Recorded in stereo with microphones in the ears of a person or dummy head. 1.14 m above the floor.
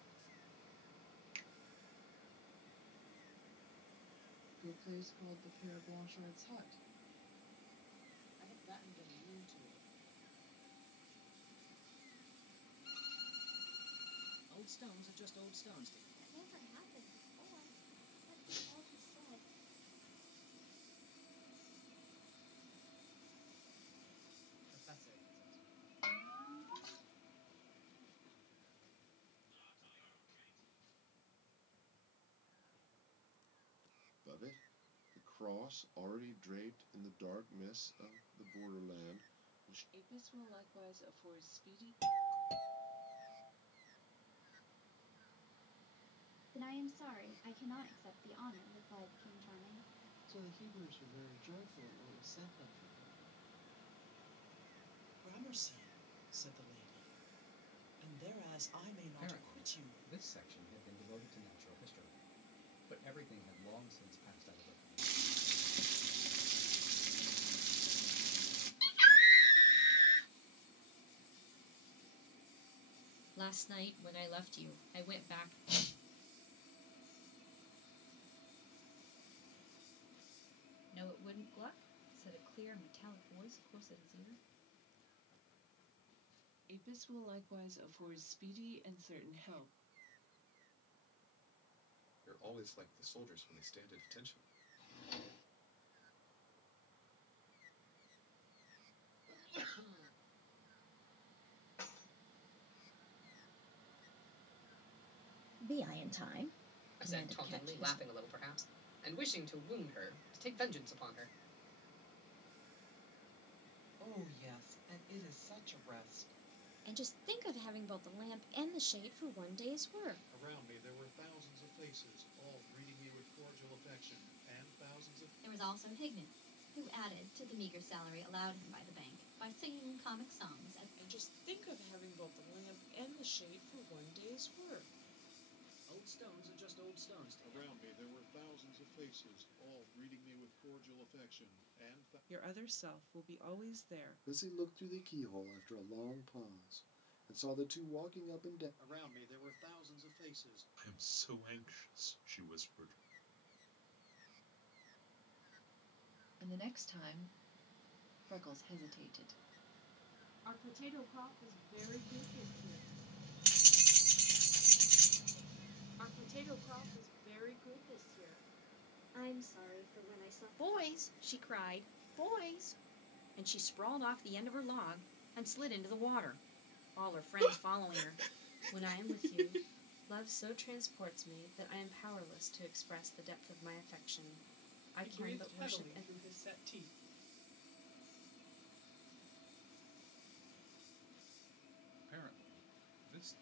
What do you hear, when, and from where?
1.4 s a finger snap: 30° right (ahead or behind), 0.8 m
4.6 s a woman speaking: 15° right (ahead or behind), 1.4 m
8.4 s a woman speaking: centre (ahead or behind), 1.7 m
12.8 s a violin: 20° left (ahead or behind), 0.8 m
14.5 s a man speaking: 40° left (ahead or behind), 1.3 m
16.1 s a woman speaking: 20° right (ahead or behind), 1.5 m
18.5 s a whoosh: 20° left (ahead or behind), 0.7 m
24.7 s a man speaking: 15° right (ahead or behind), 2 m
26.0 s a bell: 25° left (ahead or behind), 1.7 m
29.5 s whispering: 15° left (ahead or behind), 1.6 m
34.2 s a man speaking: 40° right (ahead or behind), 0.7 m
39.9 s a woman speaking: 25° right (ahead or behind), 1.1 m
42.0 s a doorbell: 35° right (ahead or behind), 1.4 m
46.5 s a woman speaking: 20° left (ahead or behind), 1.5 m
50.3 s a woman speaking: 5° right (ahead or behind), 1.4 m
55.2 s a woman speaking: 40° right (ahead or behind), 1.3 m
59.1 s a man speaking: 35° left (ahead or behind), 1.1 m
65.0 s boiling: 50° right (ahead or behind), 0.8 m
68.8 s a scream: 20° left (ahead or behind), 1.6 m
73.4 s a woman speaking: 45° left (ahead or behind), 1.0 m
75.7 s a whoosh: 30° left (ahead or behind), 1.3 m
80.9 s a woman speaking: 35° left (ahead or behind), 1.3 m
86.7 s a woman speaking: 40° right (ahead or behind), 1.0 m
92.3 s a man speaking: 10° left (ahead or behind), 1.7 m
94.8 s a drawer: 35° left (ahead or behind), 1.1 m
99.3 s a sneeze: 25° right (ahead or behind), 1.6 m
101.8 s keys jangling: 10° left (ahead or behind), 1.3 m
105.6 s a woman speaking: 15° right (ahead or behind), 0.6 m
107.0 s a man speaking: centre (ahead or behind), 1.9 m
114.0 s a woman speaking: 10° right (ahead or behind), 2 m
116.8 s a woman speaking: 15° right (ahead or behind), 0.5 m
120.3 s a man speaking: 20° right (ahead or behind), 1.4 m
125.4 s a woman speaking: 5° right (ahead or behind), 2.0 m
131.0 s a woman speaking: 25° left (ahead or behind), 0.8 m
135.9 s a man speaking: 35° right (ahead or behind), 1.3 m
137.4 s a man speaking: 40° left (ahead or behind), 1.4 m
142.3 s a woman speaking: 35° right (ahead or behind), 0.6 m
144.3 s a man speaking: 10° left (ahead or behind), 0.7 m
148.8 s a man speaking: 25° right (ahead or behind), 1.2 m
150.8 s a man speaking: 80° right, 1.0 m
156.4 s a woman speaking: 15° right (ahead or behind), 1.1 m
160.4 s a woman speaking: 15° right (ahead or behind), 2 m
161.8 s keys jangling: 50° right (ahead or behind), 1.2 m
166.0 s a woman speaking: 5° left (ahead or behind), 0.8 m
169.1 s a woman speaking: 10° right (ahead or behind), 0.6 m
170.6 s a woman speaking: 45° left (ahead or behind), 0.5 m
177.4 s a giggle: 30° right (ahead or behind), 0.5 m
178.7 s a woman speaking: 25° left (ahead or behind), 1.1 m
185.0 s a woman speaking: 40° right (ahead or behind), 1.3 m
192.0 s a man speaking: 40° right (ahead or behind), 0.7 m